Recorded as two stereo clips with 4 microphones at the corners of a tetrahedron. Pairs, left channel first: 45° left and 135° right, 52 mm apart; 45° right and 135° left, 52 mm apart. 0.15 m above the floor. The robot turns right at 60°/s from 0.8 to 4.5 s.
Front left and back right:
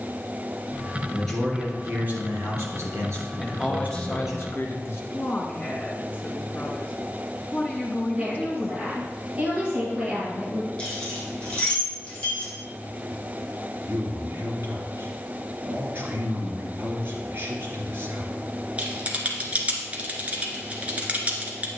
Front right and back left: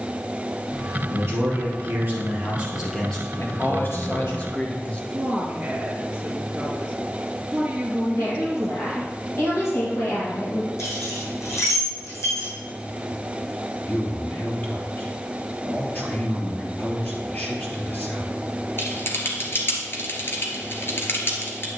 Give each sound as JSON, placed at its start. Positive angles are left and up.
{"t": 1.1, "sound": "a man speaking", "azimuth_deg": 115, "distance_m": 3.5}
{"t": 3.4, "sound": "a man speaking", "azimuth_deg": -55, "distance_m": 2.0}
{"t": 5.1, "sound": "a woman speaking", "azimuth_deg": 75, "distance_m": 2.0}
{"t": 8.1, "sound": "a woman speaking", "azimuth_deg": -70, "distance_m": 4.5}
{"t": 10.8, "sound": "keys jangling", "azimuth_deg": -25, "distance_m": 4.5}
{"t": 13.8, "sound": "a man speaking", "azimuth_deg": -95, "distance_m": 3.0}
{"t": 18.8, "sound": "typing on a keyboard", "azimuth_deg": -75, "distance_m": 1.7}